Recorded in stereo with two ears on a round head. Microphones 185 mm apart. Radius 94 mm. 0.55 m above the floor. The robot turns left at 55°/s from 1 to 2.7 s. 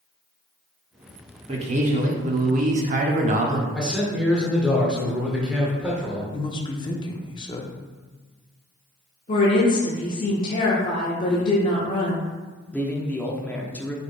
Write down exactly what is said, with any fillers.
But occasionally, when Louise tired of her novel, I sent Mears and the dogs over with a can of petrol. You must be thinking, he said. For an instant, he seemed terrified, but he did not run, leaving the old man to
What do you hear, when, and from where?
1.5 s a man speaking: 45° right, 1.1 m; by 3.6 s 110° right, 1.1 m
3.7 s a man speaking: 5° right (ahead or behind), 1.9 m
6.3 s a man speaking: 25° left (ahead or behind), 0.8 m
9.3 s a woman speaking: 40° left (ahead or behind), 1.2 m
12.7 s a man speaking: 10° left (ahead or behind), 0.8 m